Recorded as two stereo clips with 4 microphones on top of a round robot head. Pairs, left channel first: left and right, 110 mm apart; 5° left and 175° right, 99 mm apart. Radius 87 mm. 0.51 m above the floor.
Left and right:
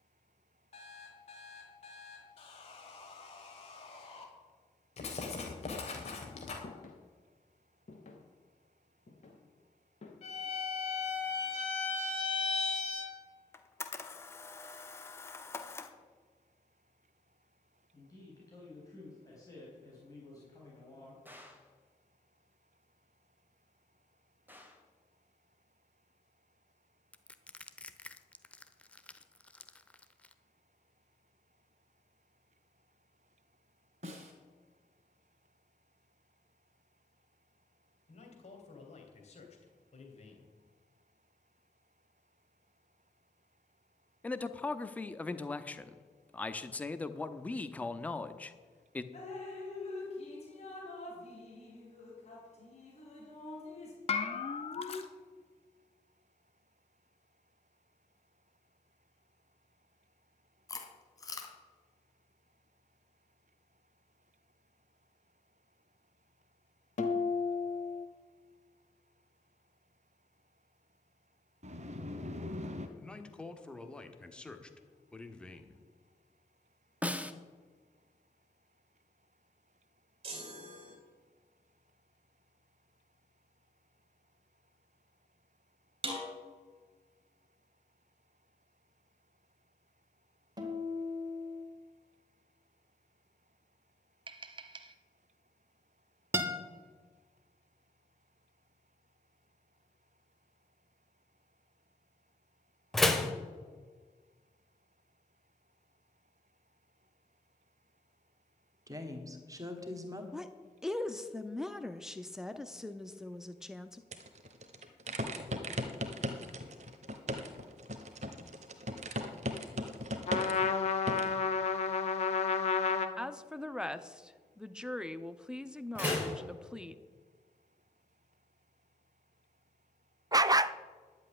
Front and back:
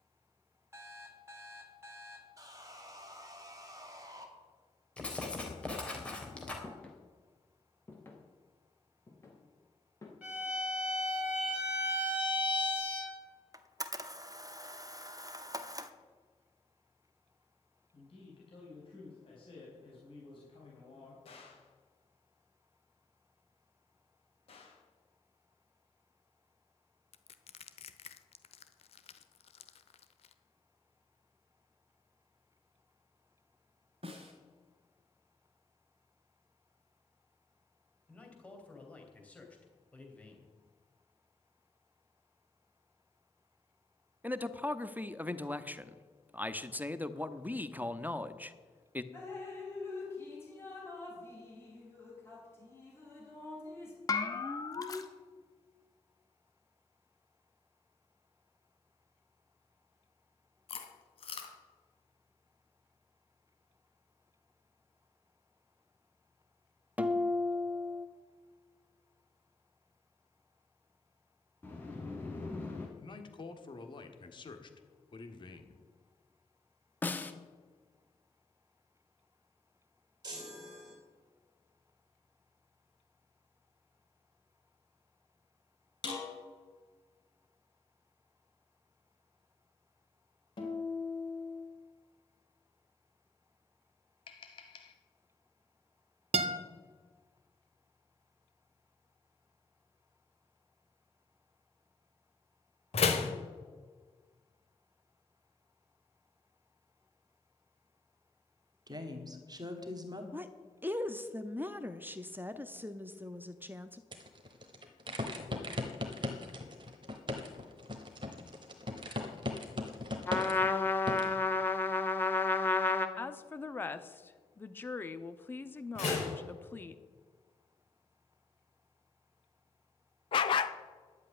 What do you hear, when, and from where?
0.7 s an alarm clock: 125° left, 2.5 m
2.4 s sawing: 130° left, 2 m
5.0 s writing: 85° left, 3 m
6.6 s footsteps: 90° left, 1.6 m; by 10.1 s 65° left, 3.5 m
10.2 s a violin: 115° left, 3.5 m
13.5 s a camera shutter: 150° left, 0.9 m
17.9 s a man speaking: 35° left, 4.5 m
21.2 s a gunshot: 15° right, 2.5 m
27.1 s crushing: 10° left, 0.9 m
34.0 s a snare drum: 130° right, 1.7 m
38.1 s a man speaking: 80° left, 3 m
44.2 s a man speaking: 145° left, 0.7 m
49.1 s dripping: 70° left, 5 m
54.1 s a bell: 60° left, 1.1 m
60.7 s chewing: 30° left, 2 m
67.0 s a guitar: 110° left, 1.2 m
71.6 s a sliding door: 70° right, 1.1 m
73.0 s a man speaking: 10° left, 1.5 m
77.0 s a snare drum: 30° right, 1.0 m
80.2 s a chime: 125° right, 2.5 m
86.0 s a snare drum: 50° right, 3 m
90.6 s a guitar: 40° right, 2 m
94.3 s tapping: 45° right, 0.9 m
96.3 s a guitar: 160° right, 0.7 m
102.9 s a door slam: 5° left, 1.5 m
108.9 s a woman speaking: 140° right, 1.5 m
110.3 s a woman speaking: 165° right, 0.6 m
114.1 s a rattle: 120° right, 0.9 m
120.3 s a trumpet: 75° left, 1.1 m
123.2 s a woman speaking: 20° right, 0.7 m
126.0 s a door slam: 15° right, 7.5 m
130.3 s a dog barking: 35° right, 0.5 m